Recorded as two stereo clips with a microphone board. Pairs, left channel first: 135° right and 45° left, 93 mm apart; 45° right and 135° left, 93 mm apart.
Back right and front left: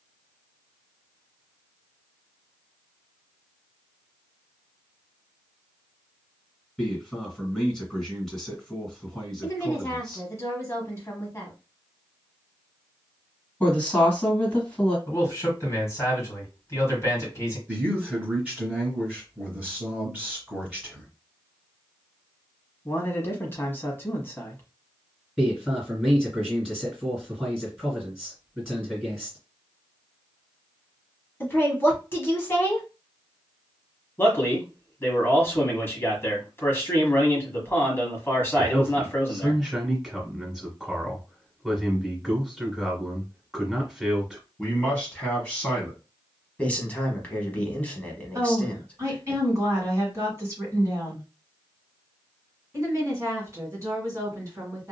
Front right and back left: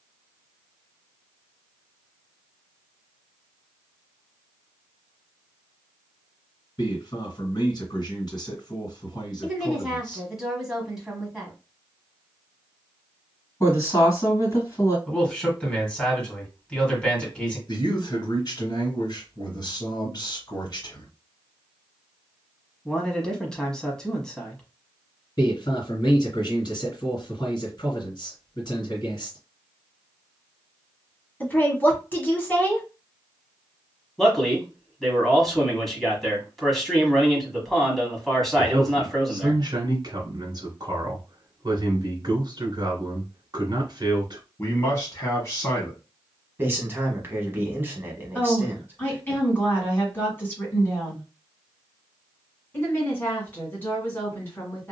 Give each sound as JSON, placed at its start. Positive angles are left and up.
{"t": 6.8, "sound": "a man speaking", "azimuth_deg": -50, "distance_m": 2.0}
{"t": 9.4, "sound": "a woman speaking", "azimuth_deg": -145, "distance_m": 1.1}
{"t": 13.6, "sound": "a woman speaking", "azimuth_deg": -70, "distance_m": 1.8}
{"t": 15.1, "sound": "a man speaking", "azimuth_deg": -115, "distance_m": 1.9}
{"t": 17.7, "sound": "a man speaking", "azimuth_deg": -25, "distance_m": 1.7}
{"t": 22.9, "sound": "a man speaking", "azimuth_deg": -115, "distance_m": 1.1}
{"t": 25.4, "sound": "a man speaking", "azimuth_deg": -40, "distance_m": 1.9}
{"t": 31.4, "sound": "a woman speaking", "azimuth_deg": -95, "distance_m": 1.3}
{"t": 34.2, "sound": "a man speaking", "azimuth_deg": -130, "distance_m": 1.4}
{"t": 38.6, "sound": "a man speaking", "azimuth_deg": 125, "distance_m": 1.4}
{"t": 44.6, "sound": "a man speaking", "azimuth_deg": -75, "distance_m": 1.2}
{"t": 46.6, "sound": "a man speaking", "azimuth_deg": 165, "distance_m": 1.1}
{"t": 48.4, "sound": "a woman speaking", "azimuth_deg": 10, "distance_m": 2.0}
{"t": 52.7, "sound": "a woman speaking", "azimuth_deg": 10, "distance_m": 2.0}